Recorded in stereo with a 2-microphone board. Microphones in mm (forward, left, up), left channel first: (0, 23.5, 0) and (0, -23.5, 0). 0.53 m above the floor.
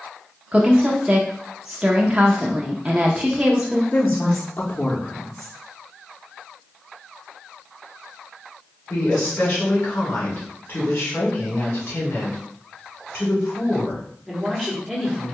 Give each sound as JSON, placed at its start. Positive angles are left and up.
{"t": 0.5, "sound": "a woman speaking", "side_deg": -20, "distance_m": 0.6}
{"t": 3.9, "sound": "a woman speaking", "side_deg": 35, "distance_m": 0.8}
{"t": 8.9, "sound": "a woman speaking", "side_deg": 50, "distance_m": 1.9}
{"t": 14.3, "sound": "a man speaking", "side_deg": -5, "distance_m": 1.2}